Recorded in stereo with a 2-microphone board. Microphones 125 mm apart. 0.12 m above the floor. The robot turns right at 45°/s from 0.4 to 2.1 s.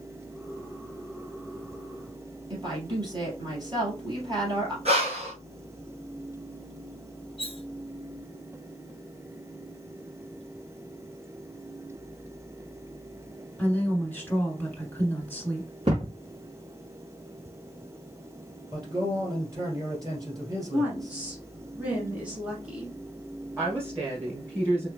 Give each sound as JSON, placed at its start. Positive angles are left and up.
{"t": 2.5, "sound": "a woman speaking", "side_deg": -35, "distance_m": 2.5}
{"t": 4.8, "sound": "breathing", "side_deg": -55, "distance_m": 1.4}
{"t": 7.4, "sound": "cutlery clinking", "side_deg": 45, "distance_m": 1.1}
{"t": 13.6, "sound": "a woman speaking", "side_deg": 15, "distance_m": 1.3}
{"t": 15.8, "sound": "a thud", "side_deg": -55, "distance_m": 2.0}
{"t": 18.7, "sound": "a man speaking", "side_deg": -30, "distance_m": 2.5}
{"t": 20.7, "sound": "a woman speaking", "side_deg": -10, "distance_m": 1.4}
{"t": 23.6, "sound": "a woman speaking", "side_deg": -20, "distance_m": 1.9}